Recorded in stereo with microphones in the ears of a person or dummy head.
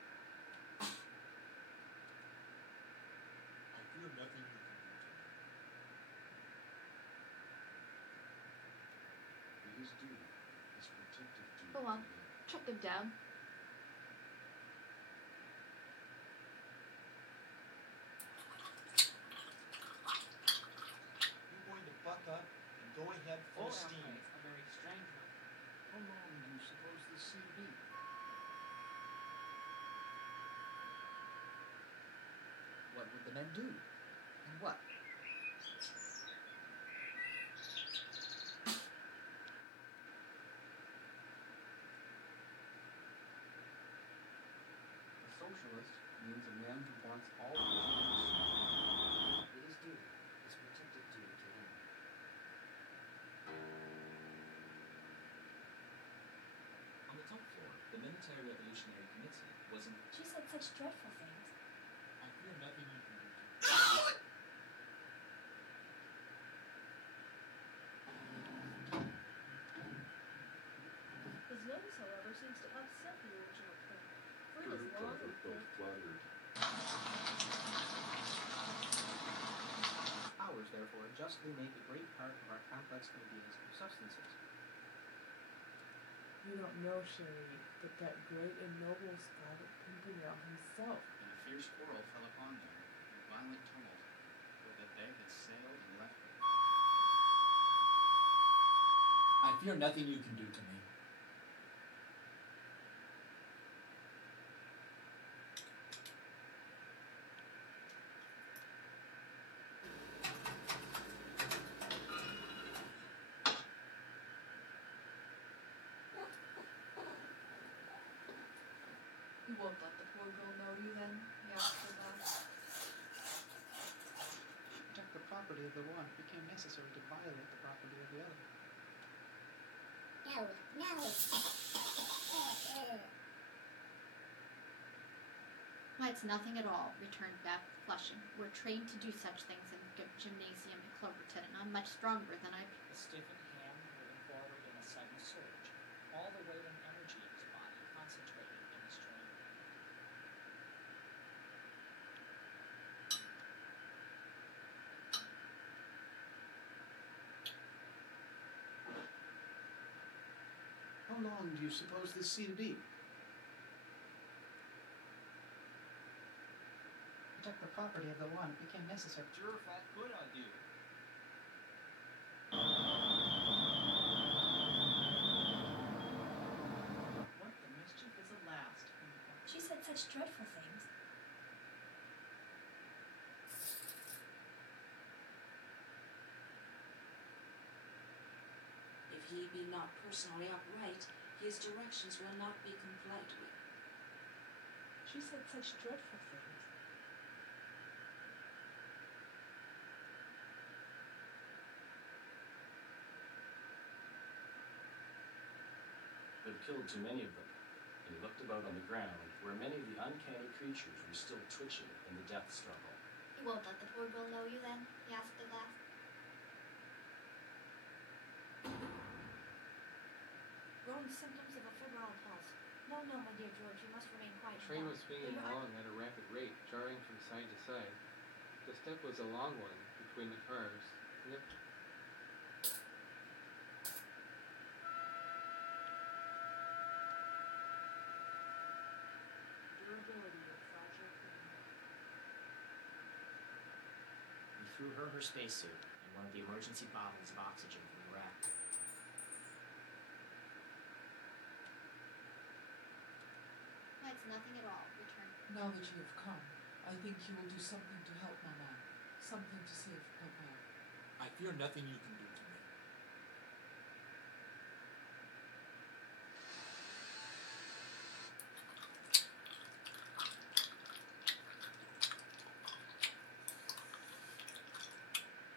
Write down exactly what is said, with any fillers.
I feel nothing you can do to me. His duty, his protective duty. Go on, track him down. You're going to buck up and go ahead full All steam. Our are very strange. How long do you suppose the sea be? What would the men do? And what? A socialist means a man who wants all the It is duty, his protected duty to him. On the top floor, the Military Revolutionary Committee wasn't... She said such dreadful things. I fear nothing you can do. His nose, however, seems to upset the original plan. For it is long and thick. Powers, therefore, justly make a great part of our complex ideas and substances. You don't know, Sherry, that that great and noble Scarlet Pimpernel himself. And a fierce quarrel fell upon them, in violent tumult, for that they had sailed and left her. I fear nothing you can do to me. You won't let the poor girl know you then? He asked her that. To protect the property of the one, it became necessary to violate the property of the other. No, no. Why, it's nothing at all, returned Beth, flushing. We're trained to do such things in the gymnasium at Cloverton, and I'm much stronger than I... The stiffened hand moving forward in a sudden surge. All the weight and energy in his body concentrated in his training. How long do you suppose this sea to be? Protect the property of the one, it became necessary. Sure, fat good I do. What the mischief is at last? She said such dreadful things. If he be not personally upright, his directions will not be complied with. She said such dreadful things. But killed too many of them, and he looked about on the ground, where many of the uncanny creatures were still twitching in the death struggle. You won't let the poor girl know you then? He asked at last. Growing symptoms of a febrile pulse. No, no, my dear George, you must remain quiet. The train was swinging along at a rapid rate, jarring from side to side. The step was a long one between the cars. And it durability of fragile thing. He threw her her spacesuit and one of the emergency bottles of oxygen from the rack. It's nothing at all, returned. Now that you have come, I think you will do something to help Mama. Something to save Papa. I fear nothing you can do to me.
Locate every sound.
0.8 s a snare drum: 20° right (ahead or behind), 1.4 m
3.7 s a man speaking: 20° right (ahead or behind), 0.8 m
9.6 s a man speaking: centre (ahead or behind), 1.4 m
11.7 s a woman speaking: 10° right (ahead or behind), 0.5 m
18.2 s chewing: 5° right (ahead or behind), 1.4 m
21.5 s a man speaking: 45° right (ahead or behind), 1.3 m
23.6 s a woman speaking: 5° right (ahead or behind), 1.3 m
25.9 s a man speaking: 25° right (ahead or behind), 0.5 m
27.9 s a flute: 45° right (ahead or behind), 0.7 m
32.9 s a man speaking: 25° right (ahead or behind), 0.6 m
34.9 s a bird: 70° left (ahead or behind), 0.7 m
38.7 s a snare drum: 65° right (ahead or behind), 1.6 m
45.2 s a man speaking: 10° right (ahead or behind), 1.5 m
47.5 s an alarm: 40° left (ahead or behind), 1.1 m
49.5 s a man speaking: 25° right (ahead or behind), 0.7 m
53.5 s a guitar: 70° left (ahead or behind), 1.4 m
57.1 s a man speaking: 75° right (ahead or behind), 0.7 m
60.1 s a woman speaking: 25° left (ahead or behind), 1.4 m
62.2 s a man speaking: 5° left (ahead or behind), 1.8 m
63.6 s a scream: 25° right (ahead or behind), 1.0 m
68.1 s a sliding door: 5° right (ahead or behind), 1.0 m
71.5 s a woman speaking: 10° left (ahead or behind), 0.5 m
74.6 s a man speaking: 10° left (ahead or behind), 1.5 m
76.5 s frying: 5° left (ahead or behind), 0.6 m
80.4 s a man speaking: 25° right (ahead or behind), 0.8 m
86.4 s a woman speaking: 60° left (ahead or behind), 0.7 m
91.2 s a man speaking: 70° right (ahead or behind), 1.1 m
96.4 s a flute: 40° right (ahead or behind), 1.7 m
99.4 s a man speaking: 20° left (ahead or behind), 1.5 m
105.6 s crushing: centre (ahead or behind), 1.7 m
109.8 s typing on a keyboard: 40° right (ahead or behind), 1.6 m
111.9 s a clunk: 15° left (ahead or behind), 1.9 m
116.1 s a cat meowing: 25° left (ahead or behind), 1.3 m
119.5 s a woman speaking: 50° right (ahead or behind), 0.7 m
121.6 s chewing: 5° left (ahead or behind), 2.0 m
124.9 s a man speaking: 50° right (ahead or behind), 0.7 m
130.2 s a cough: 40° right (ahead or behind), 0.8 m
136.0 s a woman speaking: 65° right (ahead or behind), 0.5 m
142.9 s a man speaking: 40° right (ahead or behind), 0.8 m
153.1 s a bell: 40° right (ahead or behind), 1.7 m
158.8 s a thud: 30° left (ahead or behind), 1.1 m
161.1 s a man speaking: 60° left (ahead or behind), 0.9 m
167.4 s a man speaking: 25° right (ahead or behind), 1.4 m
169.3 s a man speaking: 25° left (ahead or behind), 0.9 m
172.5 s an alarm: 10° right (ahead or behind), 0.8 m
177.3 s a woman speaking: centre (ahead or behind), 1.3 m
179.5 s a woman speaking: 65° right (ahead or behind), 1.5 m
183.5 s a dropped coin: 45° left (ahead or behind), 1.6 m
189.1 s a woman speaking: 60° left (ahead or behind), 1.1 m
195.1 s a woman speaking: 5° left (ahead or behind), 1.0 m
206.4 s a man speaking: centre (ahead or behind), 1.7 m
213.4 s a woman speaking: centre (ahead or behind), 1.7 m
218.6 s an explosion: 10° right (ahead or behind), 1.7 m
220.8 s a woman speaking: 30° right (ahead or behind), 1.3 m
224.5 s a man speaking: centre (ahead or behind), 0.5 m
231.5 s a dropped coin: 30° right (ahead or behind), 1.4 m
234.8 s a flute: 35° left (ahead or behind), 1.0 m
239.7 s a woman speaking: 70° left (ahead or behind), 0.6 m
244.6 s a man speaking: 80° right, 0.6 m
248.4 s a clink: 15° left (ahead or behind), 1.7 m
254.0 s a woman speaking: 45° left (ahead or behind), 1.1 m
255.5 s a woman speaking: 30° left (ahead or behind), 1.4 m
261.2 s a man speaking: 70° right (ahead or behind), 0.6 m
266.2 s a blender: 10° left (ahead or behind), 1.7 m
268.4 s chewing: 55° left (ahead or behind), 0.5 m